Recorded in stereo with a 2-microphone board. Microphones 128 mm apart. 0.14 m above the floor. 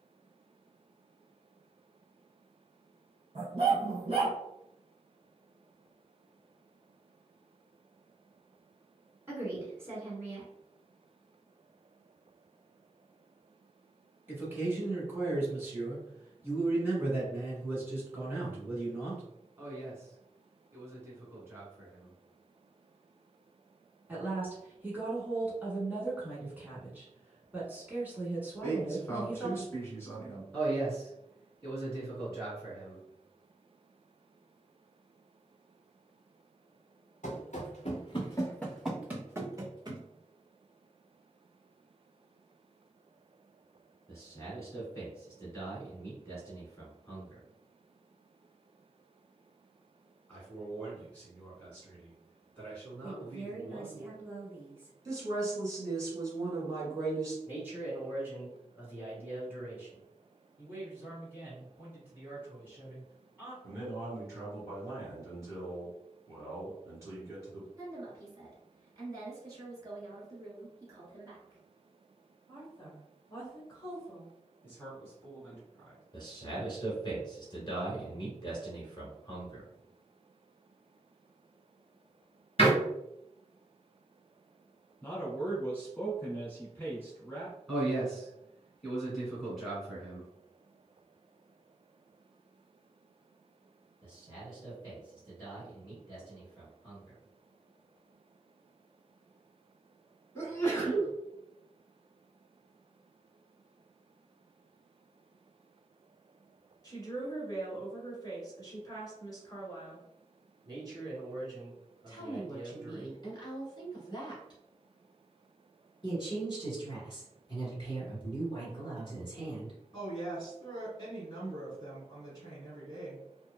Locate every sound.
3.4 s a dog barking: 45° right (ahead or behind), 1.6 m
9.3 s a woman speaking: 20° right (ahead or behind), 1.1 m
14.3 s a man speaking: 15° right (ahead or behind), 1.3 m
19.6 s a man speaking: 20° right (ahead or behind), 1.0 m
24.1 s a woman speaking: 10° right (ahead or behind), 1.0 m
28.6 s a man speaking: 20° left (ahead or behind), 1.2 m
30.5 s a man speaking: 25° right (ahead or behind), 1.8 m
37.2 s running footsteps: 75° left (ahead or behind), 0.9 m; by 40.0 s 35° right (ahead or behind), 1.2 m
44.1 s a man speaking: 20° left (ahead or behind), 1.7 m
50.3 s a man speaking: 10° left (ahead or behind), 1.5 m
53.0 s a woman speaking: 15° right (ahead or behind), 1.1 m
55.0 s a woman speaking: 25° right (ahead or behind), 1.3 m
57.5 s a man speaking: 15° right (ahead or behind), 1.1 m
60.6 s a man speaking: 15° right (ahead or behind), 1.9 m
63.6 s a man speaking: 25° right (ahead or behind), 1.9 m
67.8 s a woman speaking: 30° right (ahead or behind), 1.5 m
72.5 s a woman speaking: 30° left (ahead or behind), 1.4 m
74.6 s a man speaking: 15° left (ahead or behind), 1.3 m
76.1 s a man speaking: 35° left (ahead or behind), 1.2 m
82.6 s a door slam: 50° left (ahead or behind), 1.3 m
85.0 s a man speaking: 15° left (ahead or behind), 1.4 m
87.7 s a man speaking: centre (ahead or behind), 1.6 m
94.0 s a man speaking: 25° left (ahead or behind), 1.3 m
100.3 s a sneeze: 20° left (ahead or behind), 1.1 m
106.8 s a woman speaking: 30° left (ahead or behind), 1.2 m
110.7 s a man speaking: 30° right (ahead or behind), 1.3 m
112.1 s a woman speaking: 35° left (ahead or behind), 1.4 m
116.0 s a woman speaking: 30° left (ahead or behind), 1.6 m
119.9 s a woman speaking: 30° left (ahead or behind), 1.6 m